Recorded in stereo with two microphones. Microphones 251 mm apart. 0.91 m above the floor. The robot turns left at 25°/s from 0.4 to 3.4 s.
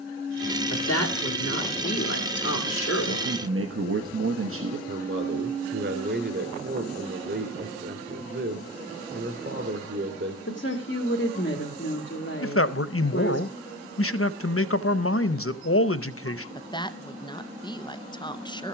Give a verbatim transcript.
But that would not be like Tom Sherwood. He'd make her worth more than she did. Her mother, who had waited at court from the late after he lived, and her father, who had been... But Sir Hugh would admit of no delay. If that were immoral, we should have to make up our minds that all education... But that would not be like Tom Sherwood.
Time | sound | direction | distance
0.7 | a woman speaking | 115° left | 1.5 m
3.1 | a man speaking | 55° right (ahead or behind) | 1.1 m
4.9 | a man speaking | 50° right (ahead or behind) | 3 m
10.5 | a woman speaking | 50° left (ahead or behind) | 1.4 m
12.4 | a man speaking | 60° left (ahead or behind) | 0.7 m
16.6 | a woman speaking | 15° left (ahead or behind) | 0.8 m